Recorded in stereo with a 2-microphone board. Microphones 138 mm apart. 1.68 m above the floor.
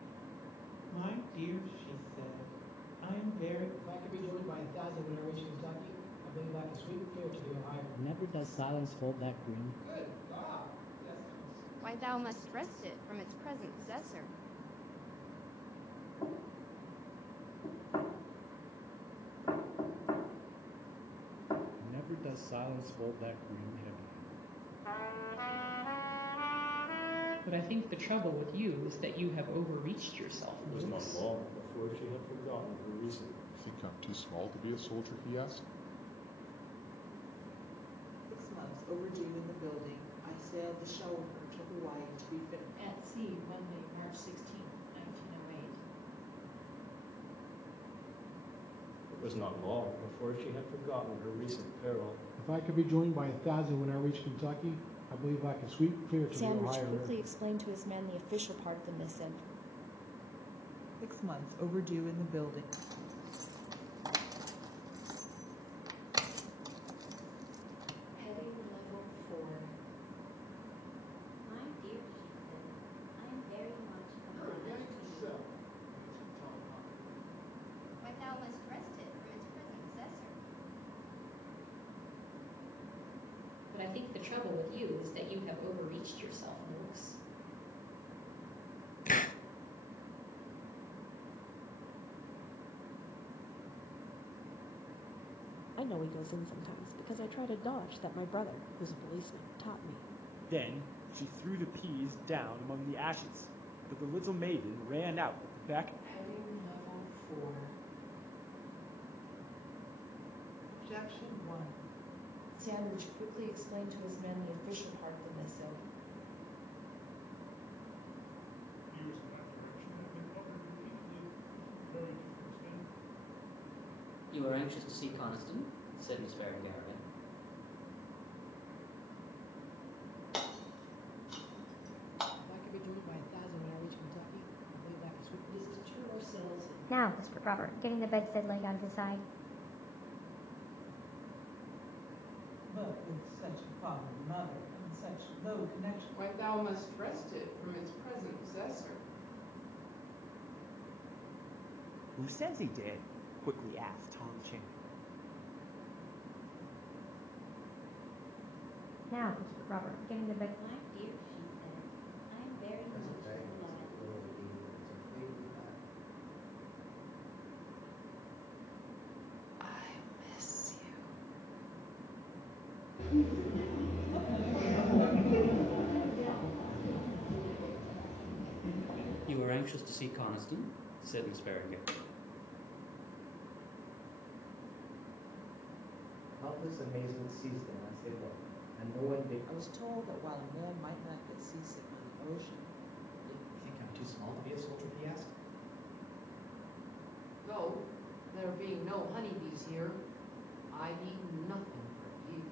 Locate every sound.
0.9 s a woman speaking: 60° left (ahead or behind), 2.5 m
3.8 s a man speaking: 10° left (ahead or behind), 6 m
7.9 s a man speaking: 55° left (ahead or behind), 0.5 m
9.8 s a woman speaking: 55° left (ahead or behind), 6.5 m
11.8 s a woman speaking: 10° right (ahead or behind), 0.6 m
16.2 s knocking: 30° left (ahead or behind), 2.5 m
21.8 s a man speaking: 70° right (ahead or behind), 1.0 m
24.9 s a trumpet: 25° left (ahead or behind), 1.4 m
27.5 s a woman speaking: 75° right (ahead or behind), 1.6 m
30.6 s a man speaking: 45° left (ahead or behind), 1.8 m
33.5 s a man speaking: 40° left (ahead or behind), 0.8 m
38.3 s a woman speaking: 20° right (ahead or behind), 4 m
42.8 s a woman speaking: 60° right (ahead or behind), 3.5 m
49.1 s a man speaking: 5° left (ahead or behind), 2.5 m
52.4 s a man speaking: 5° right (ahead or behind), 1.0 m
56.3 s a woman speaking: 55° right (ahead or behind), 0.8 m
61.0 s a woman speaking: 15° right (ahead or behind), 0.8 m
62.7 s keys jangling: 25° right (ahead or behind), 0.6 m
68.2 s a woman speaking: 20° left (ahead or behind), 5 m
71.5 s a woman speaking: 5° left (ahead or behind), 3 m
74.3 s a man speaking: 20° left (ahead or behind), 4.5 m
78.0 s a woman speaking: centre (ahead or behind), 4.5 m
83.7 s a woman speaking: 70° right (ahead or behind), 2.5 m
89.1 s a hiss: 70° left (ahead or behind), 0.7 m
95.8 s a woman speaking: 35° left (ahead or behind), 0.6 m
100.5 s a man speaking: 15° right (ahead or behind), 0.8 m
106.0 s a woman speaking: 15° left (ahead or behind), 4 m
110.7 s a woman speaking: 5° left (ahead or behind), 4 m
112.6 s a woman speaking: 75° right (ahead or behind), 2.5 m
118.9 s a man speaking: 70° left (ahead or behind), 3.5 m
124.3 s a man speaking: 40° left (ahead or behind), 2 m
130.3 s hammering: 5° right (ahead or behind), 2 m
132.4 s a man speaking: 85° left, 0.8 m
135.5 s a man speaking: 50° right (ahead or behind), 3 m
136.9 s a woman speaking: 20° left (ahead or behind), 0.9 m
142.7 s a woman speaking: 15° right (ahead or behind), 4.5 m
146.2 s a woman speaking: 25° left (ahead or behind), 5 m
152.2 s a woman speaking: 15° right (ahead or behind), 0.7 m
159.1 s a woman speaking: 10° left (ahead or behind), 1.2 m
160.6 s a woman speaking: 65° left (ahead or behind), 2.5 m
162.9 s a man speaking: 35° left (ahead or behind), 4 m
169.6 s whispering: 5° right (ahead or behind), 3 m
173.0 s laughter: 50° left (ahead or behind), 1.6 m
179.3 s a man speaking: 75° left (ahead or behind), 1.3 m
181.9 s hammering: 15° right (ahead or behind), 1.9 m
186.4 s a man speaking: 10° right (ahead or behind), 3 m
189.5 s a woman speaking: 30° right (ahead or behind), 1.5 m
193.5 s a man speaking: 55° right (ahead or behind), 2.5 m
197.5 s a woman speaking: 10° right (ahead or behind), 3 m